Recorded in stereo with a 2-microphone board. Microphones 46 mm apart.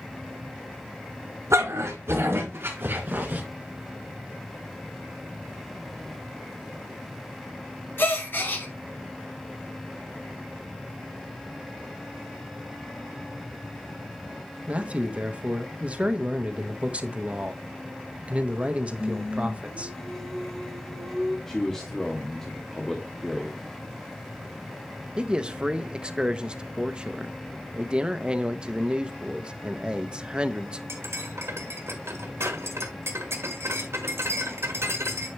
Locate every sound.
1.5 s a dog barking: 75° right (ahead or behind), 3 m; by 3.4 s 35° right (ahead or behind), 3 m
8.0 s a gasp: 45° left (ahead or behind), 1.8 m
14.7 s a man speaking: 25° right (ahead or behind), 0.9 m
19.0 s singing: 10° left (ahead or behind), 1.1 m
21.5 s a man speaking: 10° left (ahead or behind), 1.3 m
25.2 s a man speaking: 20° right (ahead or behind), 0.6 m
30.9 s cutlery clinking: 65° right (ahead or behind), 1.7 m